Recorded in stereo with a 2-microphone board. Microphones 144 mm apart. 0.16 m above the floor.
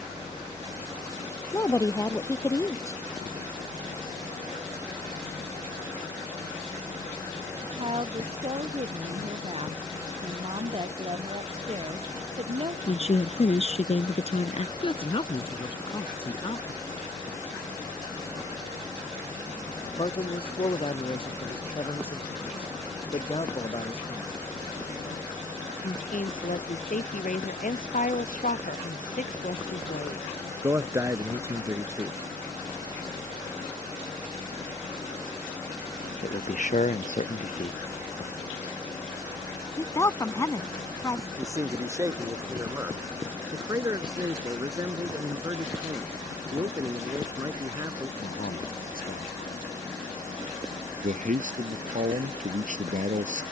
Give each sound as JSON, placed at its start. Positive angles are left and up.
{"t": 1.5, "sound": "a woman speaking", "side_deg": 25}
{"t": 7.6, "sound": "a woman speaking", "side_deg": -40}
{"t": 12.9, "sound": "a woman speaking", "side_deg": 50}
{"t": 14.8, "sound": "a woman speaking", "side_deg": 40}
{"t": 20.0, "sound": "a man speaking", "side_deg": 40}
{"t": 25.8, "sound": "a woman speaking", "side_deg": 70}
{"t": 30.6, "sound": "a man speaking", "side_deg": -20}
{"t": 36.2, "sound": "a man speaking", "side_deg": 60}
{"t": 39.8, "sound": "a woman speaking", "side_deg": 25}
{"t": 41.4, "sound": "a man speaking", "side_deg": -20}
{"t": 43.5, "sound": "a man speaking", "side_deg": -25}
{"t": 48.2, "sound": "a man speaking", "side_deg": 80}
{"t": 51.0, "sound": "a man speaking", "side_deg": -65}